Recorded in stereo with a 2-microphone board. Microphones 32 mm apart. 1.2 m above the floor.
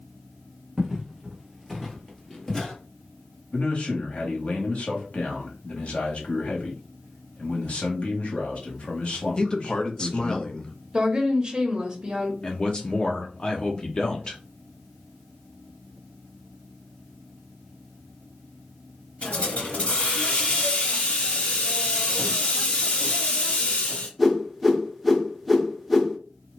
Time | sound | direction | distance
0.8 | footsteps | 10° right (ahead or behind) | 1.3 m
3.5 | a man speaking | 45° left (ahead or behind) | 1.3 m
9.4 | a man speaking | 30° left (ahead or behind) | 0.8 m
10.9 | a woman speaking | 30° right (ahead or behind) | 0.9 m
12.4 | a man speaking | 25° left (ahead or behind) | 0.6 m
19.2 | a hiss | 45° left (ahead or behind) | 1.4 m
24.2 | a whoosh | 5° right (ahead or behind) | 0.7 m